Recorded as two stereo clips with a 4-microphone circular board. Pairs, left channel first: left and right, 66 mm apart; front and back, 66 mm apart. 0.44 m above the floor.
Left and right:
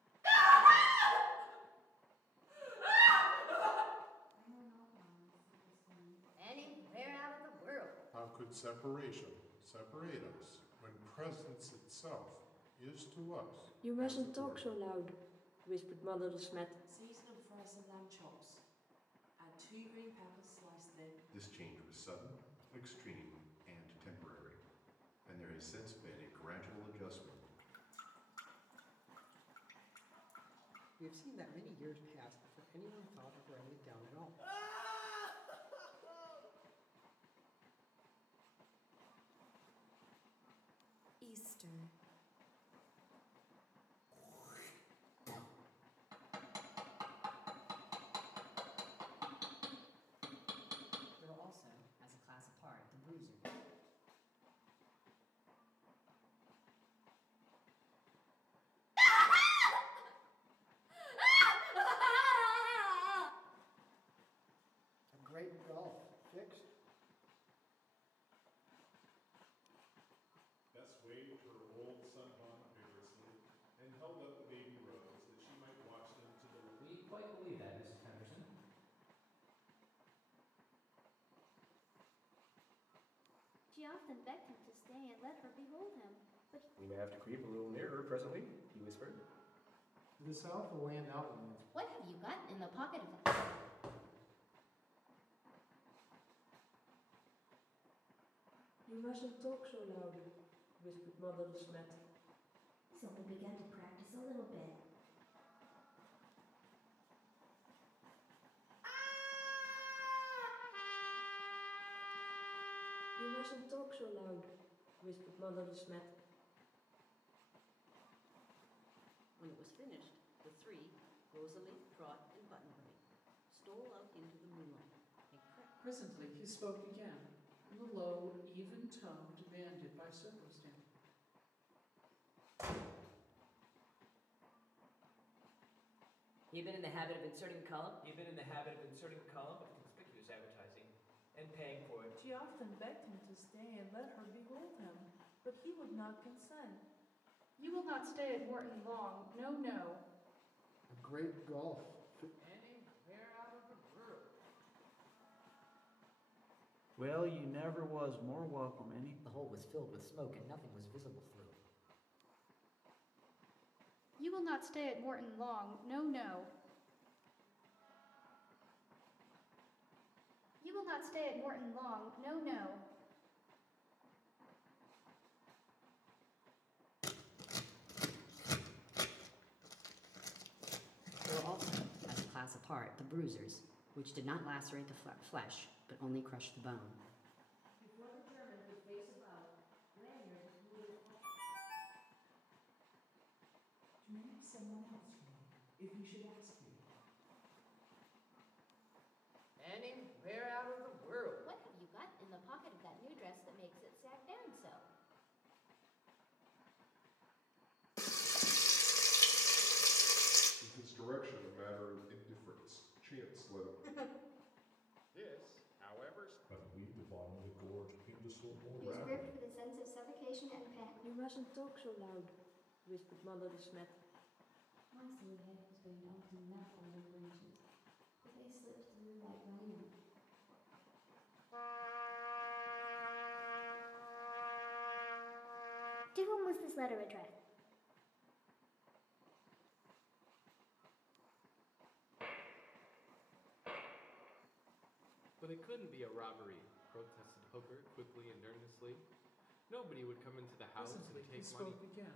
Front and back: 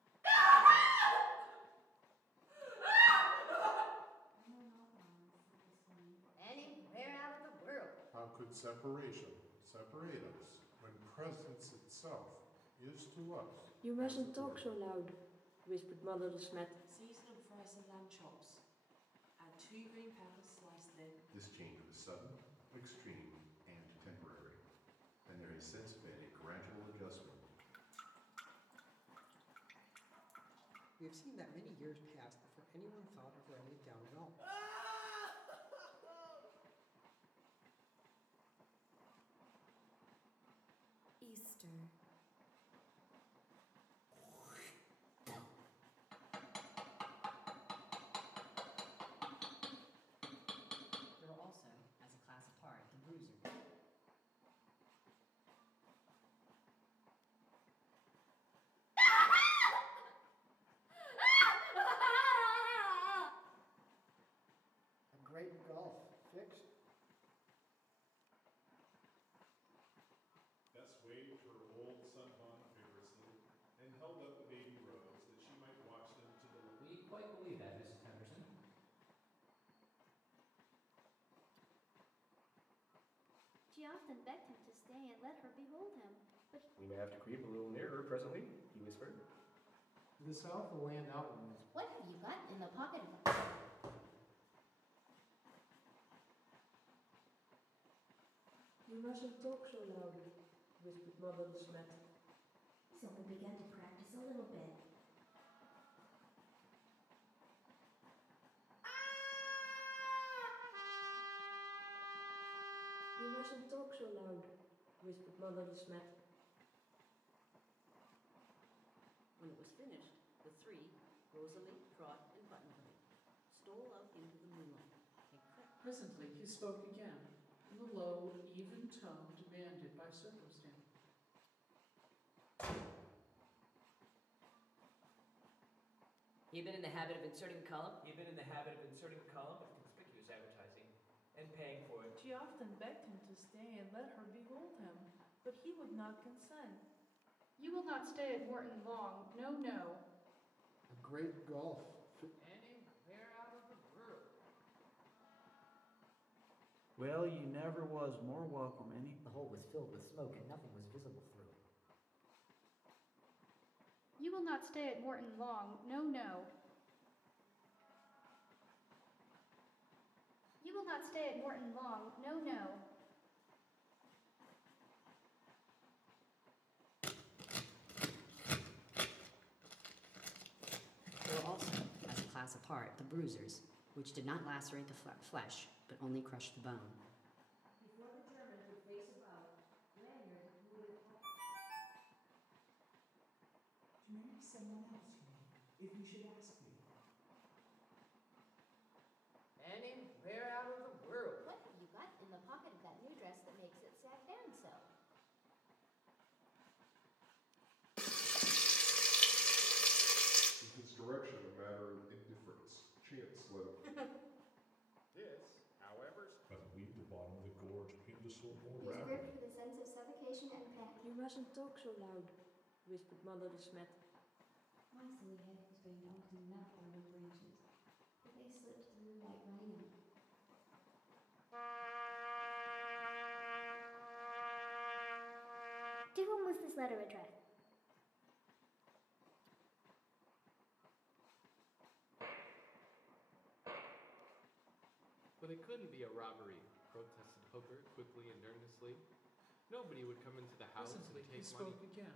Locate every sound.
0.2 s a scream: 130° right, 4 m
4.3 s a woman speaking: 160° right, 6 m
6.4 s a woman speaking: 35° right, 1.7 m
8.1 s a man speaking: 175° right, 2 m
13.8 s a woman speaking: 150° right, 0.8 m
16.9 s a woman speaking: 100° right, 3.5 m
21.3 s a man speaking: 170° left, 3.5 m
27.6 s a running tap: 85° left, 2.5 m
31.0 s a man speaking: 90° right, 1.2 m
34.4 s crying: 140° left, 1.6 m
41.2 s a woman speaking: 25° left, 0.8 m
44.1 s throat clearing: 95° left, 2 m
46.1 s hammering: 85° right, 2.0 m
51.2 s a man speaking: 70° right, 2 m
53.5 s a snare drum: 150° left, 2.0 m
59.0 s a scream: 5° right, 0.7 m
65.1 s a man speaking: 140° right, 2 m
70.7 s a man speaking: 125° right, 3.5 m
76.8 s a man speaking: 130° right, 4 m
83.7 s a woman speaking: 115° left, 0.9 m
86.8 s a man speaking: 55° right, 1.9 m
90.2 s a man speaking: 45° right, 3.5 m
91.7 s a woman speaking: 175° right, 2 m
93.2 s a door slam: 165° right, 2 m
98.9 s a woman speaking: 170° left, 3 m
102.9 s a woman speaking: 140° right, 3.5 m
108.8 s a scream: 45° right, 3.5 m
110.6 s a trumpet: 160° left, 0.6 m
113.2 s a woman speaking: 170° left, 1.3 m
119.4 s a woman speaking: 145° right, 1.2 m
125.8 s a woman speaking: 120° right, 5 m
132.6 s a gunshot: 65° right, 3.5 m
136.5 s a man speaking: 100° right, 1.3 m
138.0 s a man speaking: 145° left, 2.5 m
142.2 s a woman speaking: 110° left, 1.8 m
147.6 s a woman speaking: 115° right, 1.5 m
150.9 s a man speaking: 120° left, 1.2 m
152.4 s a woman speaking: 75° right, 1.7 m
157.0 s a man speaking: 145° right, 1.0 m
159.2 s a man speaking: 5° left, 1.2 m
164.2 s a woman speaking: straight ahead, 0.7 m
170.6 s a woman speaking: 50° right, 1.4 m
177.0 s scissors: 65° left, 0.5 m
181.3 s a man speaking: 85° right, 0.8 m
187.8 s a woman speaking: 160° right, 4.5 m
191.2 s a ringtone: 145° left, 2.5 m
194.0 s a woman speaking: 155° right, 5.5 m
199.6 s a woman speaking: 25° right, 1.8 m
201.4 s a woman speaking: 155° left, 1.3 m
208.0 s frying: 70° left, 1.0 m
210.6 s a man speaking: 170° right, 2.5 m
213.8 s a giggle: 115° left, 1.3 m
215.1 s a man speaking: 20° left, 1.1 m
216.5 s a man speaking: 90° left, 3 m
218.8 s a woman speaking: 165° left, 3 m
221.0 s a woman speaking: 95° left, 0.7 m
224.9 s a woman speaking: 105° right, 3 m
231.5 s a trumpet: 85° left, 0.6 m
236.2 s a woman speaking: 140° left, 0.8 m
242.2 s a gunshot: 160° right, 0.7 m
245.4 s a man speaking: 50° left, 0.8 m
250.8 s a woman speaking: 100° left, 1.3 m